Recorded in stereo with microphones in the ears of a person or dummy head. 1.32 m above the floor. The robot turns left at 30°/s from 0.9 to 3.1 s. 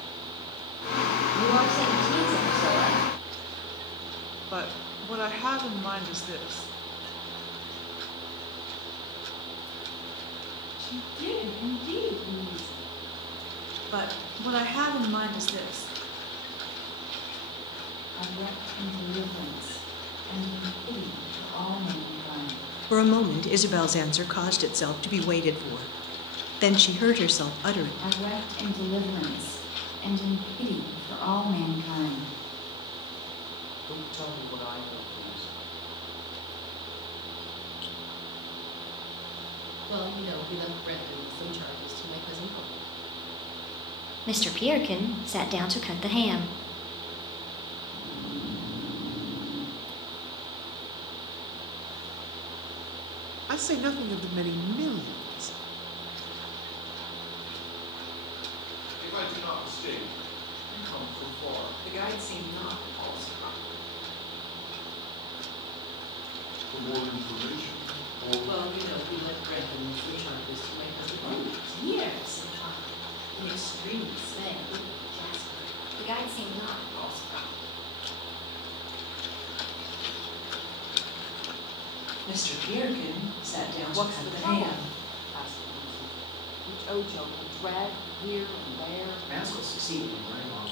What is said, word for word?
You are seventeen, so But what I have in mind is this. She did, indeed, Louise. But what I have in mind is this. A wreck and deliverance, and an aid to all mankind. For a moment, Isabel's answer caused itself to be waited for. Then she heard herself utter, a wreck and deliverance, and in pity for all mankind. Don't tell me what I know, please. Well, you know, we left Brenton with some charges to my cousin Cole. Mister Pierrekin sat down to cut the ham. I say nothing of the many millions. If I do not mistake, you come from far. The guide seemed not to Paul Scott. For more information, or... Well, you know, we left Brenton with some charges to my cousin Cole. Oh, dear, said Tom, in extreme dismay. Jasper, the guide seemed not to Paul Scott. Mister Pierrekin sat down to cut the ham. Asked Lucy, which Ojo could drag here and there. Mansell succeeded in running off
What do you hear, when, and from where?
1.3 s a woman speaking: 35° left, 1.5 m; by 3.0 s 15° right, 1.5 m
4.5 s a woman speaking: 5° right (ahead or behind), 0.6 m
10.8 s a woman speaking: 40° left (ahead or behind), 3.5 m
13.9 s a woman speaking: 70° right (ahead or behind), 1.1 m
18.2 s a woman speaking: 40° left (ahead or behind), 5 m
22.9 s a woman speaking: 55° left (ahead or behind), 0.8 m
28.0 s a woman speaking: 35° left (ahead or behind), 2.5 m
33.9 s a woman speaking: 25° left (ahead or behind), 1.7 m
39.9 s a woman speaking: 60° right (ahead or behind), 1.7 m
44.3 s a woman speaking: centre (ahead or behind), 1.0 m
47.9 s snoring: 55° left (ahead or behind), 4 m
53.5 s a woman speaking: 60° right (ahead or behind), 0.6 m
59.0 s a man speaking: 75° left (ahead or behind), 4 m
61.8 s a woman speaking: 50° left (ahead or behind), 5 m
66.7 s a man speaking: 35° left (ahead or behind), 5.5 m
68.5 s a woman speaking: 65° left (ahead or behind), 4.5 m
71.2 s a woman speaking: 20° left (ahead or behind), 4 m
76.0 s a woman speaking: 30° left (ahead or behind), 3.5 m
82.3 s a woman speaking: 20° left (ahead or behind), 3 m
83.9 s a woman speaking: 25° left (ahead or behind), 1.2 m
89.3 s a man speaking: 15° right (ahead or behind), 3.5 m